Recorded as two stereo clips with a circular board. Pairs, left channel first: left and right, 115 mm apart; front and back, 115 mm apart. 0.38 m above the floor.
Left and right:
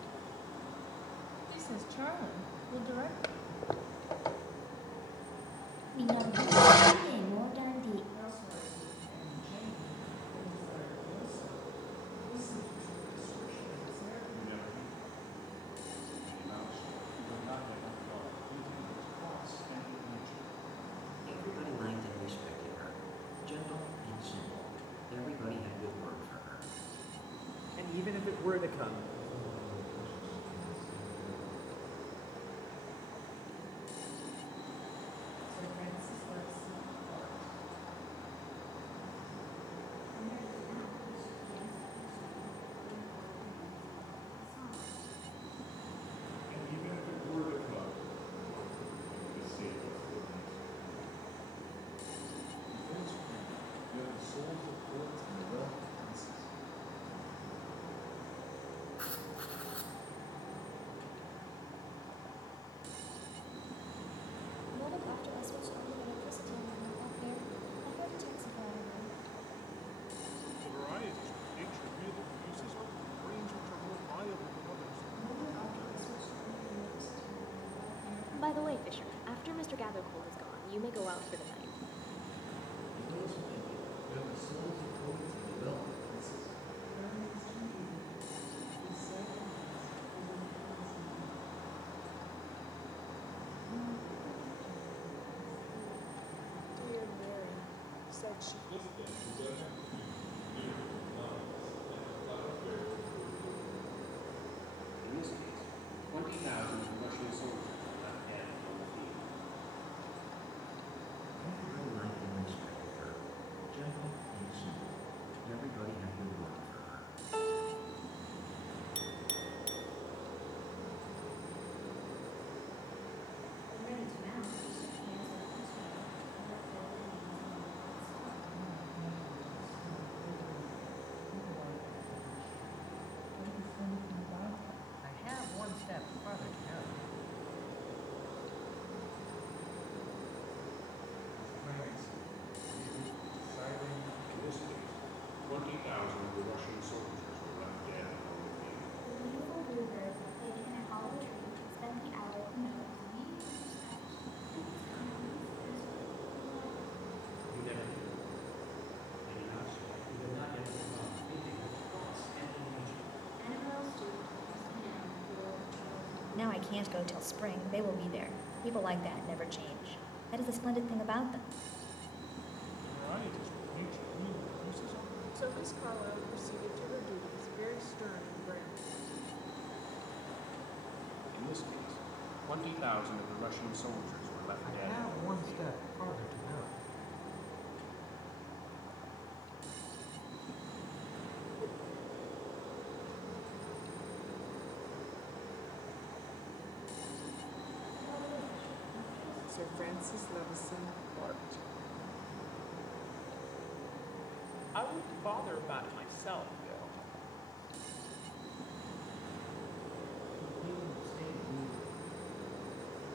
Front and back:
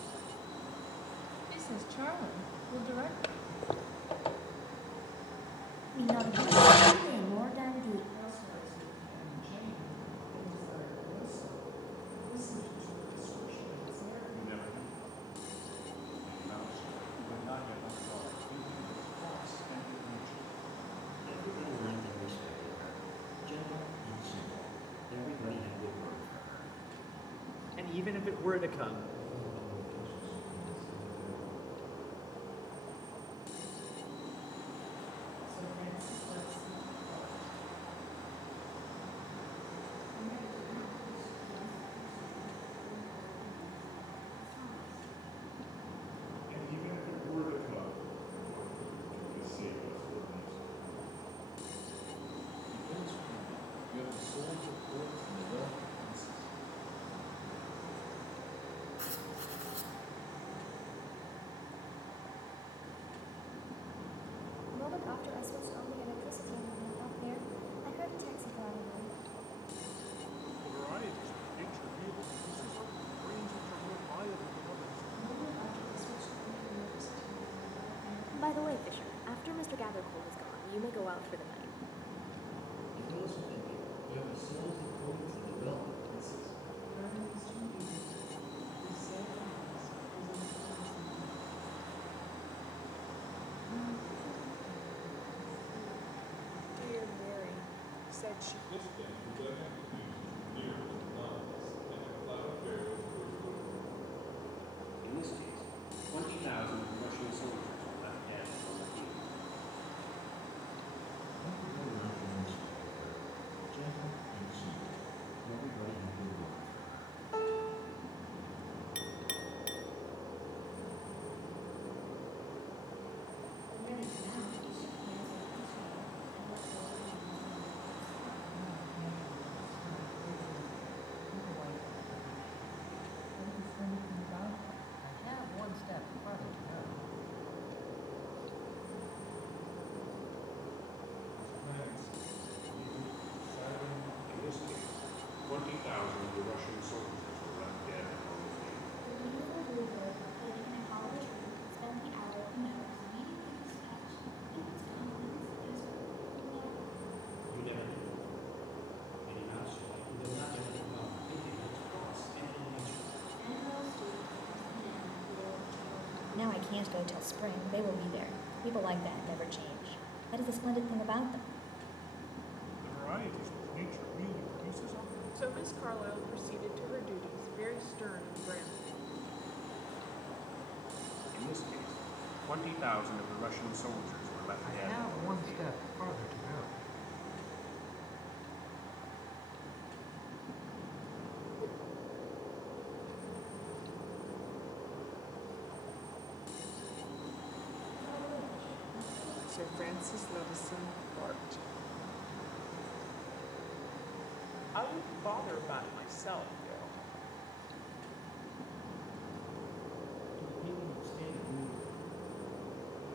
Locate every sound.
1.5 s a woman speaking: 140° right, 2 m
3.2 s a toilet flushing: 35° left, 0.6 m
5.9 s a woman speaking: 110° right, 2 m
8.1 s a woman speaking: 170° left, 7 m
14.3 s a man speaking: 55° right, 2.5 m
21.3 s a man speaking: straight behind, 4 m
27.8 s a man speaking: 100° right, 0.9 m
29.1 s a man speaking: 140° right, 8.5 m
35.5 s a woman speaking: 170° left, 8 m
40.1 s a woman speaking: 175° right, 3.5 m
46.5 s a man speaking: 165° left, 7.5 m
52.7 s a man speaking: 140° right, 5.5 m
59.0 s writing: 170° left, 2 m
64.7 s a woman speaking: 110° right, 2 m
70.6 s a man speaking: 175° right, 1.0 m
75.2 s a woman speaking: 165° left, 5 m
78.3 s a woman speaking: 30° left, 0.8 m
82.9 s a man speaking: 25° right, 5 m
86.9 s a woman speaking: 55° right, 8 m
93.7 s a woman speaking: 70° right, 4.5 m
96.8 s a woman speaking: 125° left, 1.0 m
98.7 s a man speaking: 135° right, 8 m
105.0 s a man speaking: 50° right, 6 m
111.4 s a man speaking: 15° right, 5 m
117.3 s a piano: 10° left, 1.7 m
119.0 s a clink: 105° right, 0.9 m
123.7 s a woman speaking: 175° left, 9.5 m
128.5 s a woman speaking: 110° right, 2.5 m
135.0 s a man speaking: straight ahead, 1.8 m
141.3 s a man speaking: 25° right, 4.5 m
144.3 s a man speaking: 95° right, 7.5 m
149.0 s a woman speaking: 165° left, 2.5 m
152.5 s a woman speaking: 165° left, 6.5 m
157.5 s a man speaking: 40° right, 6 m
163.4 s a woman speaking: 175° right, 6.5 m
166.3 s a woman speaking: straight behind, 1.2 m
172.8 s a man speaking: 120° right, 2 m
175.3 s a woman speaking: 110° right, 1.2 m
181.3 s a man speaking: 120° right, 2 m
184.6 s a man speaking: 110° left, 1.3 m
191.6 s a whoosh: 10° left, 0.7 m
197.9 s a woman speaking: 130° right, 5 m
199.5 s a woman speaking: 100° right, 1.2 m
204.7 s a woman speaking: 30° left, 1.2 m
210.4 s a man speaking: 20° right, 5.5 m